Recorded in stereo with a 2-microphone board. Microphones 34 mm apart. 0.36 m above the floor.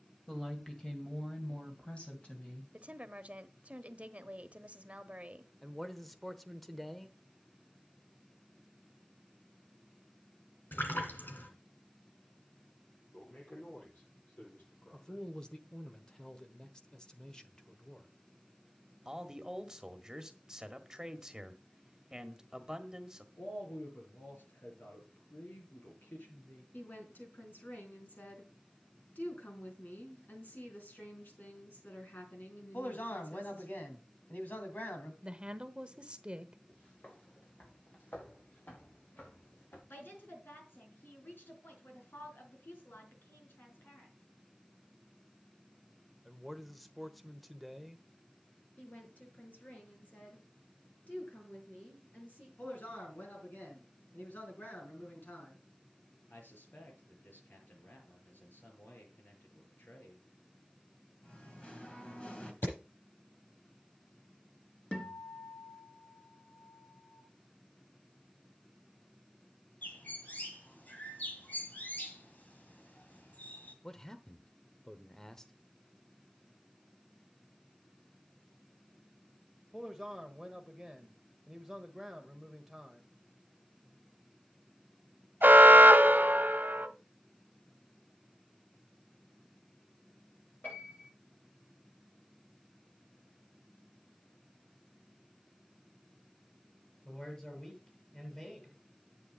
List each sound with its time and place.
0.3 s a woman speaking: 15° left (ahead or behind), 2.5 m; by 2.6 s 35° left (ahead or behind), 3 m
2.7 s a woman speaking: 40° right (ahead or behind), 1.1 m
5.6 s a man speaking: 5° left (ahead or behind), 0.9 m
10.7 s a splash: 70° left (ahead or behind), 2 m
13.1 s a man speaking: 55° left (ahead or behind), 9.5 m
14.9 s a man speaking: 25° left (ahead or behind), 1.2 m
19.1 s a man speaking: 15° right (ahead or behind), 1.6 m
23.4 s a man speaking: 75° left (ahead or behind), 5 m
26.7 s a woman speaking: 65° left (ahead or behind), 4.5 m
32.7 s a man speaking: 60° left (ahead or behind), 3 m
35.2 s a woman speaking: 30° right (ahead or behind), 1.0 m
36.7 s footsteps: 45° left (ahead or behind), 5.5 m; by 39.8 s 70° left (ahead or behind), 6 m
39.9 s a woman speaking: 75° left (ahead or behind), 4.5 m
46.2 s a man speaking: centre (ahead or behind), 1.1 m
48.8 s a woman speaking: 50° left (ahead or behind), 4.5 m
52.6 s a man speaking: 65° left (ahead or behind), 5 m
56.3 s a man speaking: 75° left (ahead or behind), 6 m
61.2 s singing: 35° left (ahead or behind), 2.5 m
62.6 s hammering: 70° left (ahead or behind), 9 m
64.9 s a guitar: 25° left (ahead or behind), 3.5 m
69.8 s a bird: 50° left (ahead or behind), 2.5 m
73.8 s a man speaking: 15° left (ahead or behind), 0.8 m
79.7 s a man speaking: 5° right (ahead or behind), 1.1 m
85.4 s an alarm: 65° right (ahead or behind), 1.1 m
90.6 s a piano: 65° left (ahead or behind), 9.5 m
97.0 s a man speaking: 25° left (ahead or behind), 8 m